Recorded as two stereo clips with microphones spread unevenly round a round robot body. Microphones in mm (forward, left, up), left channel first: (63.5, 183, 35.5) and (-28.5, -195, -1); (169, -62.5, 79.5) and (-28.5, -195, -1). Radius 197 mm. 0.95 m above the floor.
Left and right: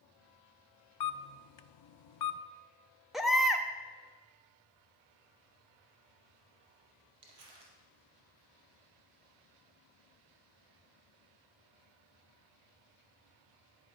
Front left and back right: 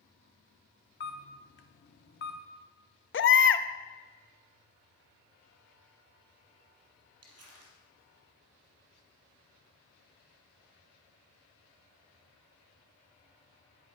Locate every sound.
1.0 s a camera shutter: 55° left, 0.6 m
3.1 s a baby crying: 15° right, 0.8 m
7.2 s crumpling: 120° right, 4 m